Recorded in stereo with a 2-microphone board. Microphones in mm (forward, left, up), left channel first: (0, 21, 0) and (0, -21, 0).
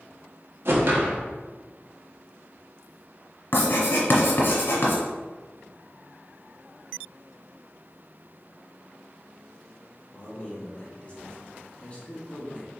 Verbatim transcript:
Mommy and dad is there. They're still good.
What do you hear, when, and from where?
0.7 s a whoosh: 60° right (ahead or behind), 0.8 m
3.5 s writing: 60° left (ahead or behind), 1.4 m
10.1 s a man speaking: 30° left (ahead or behind), 1.3 m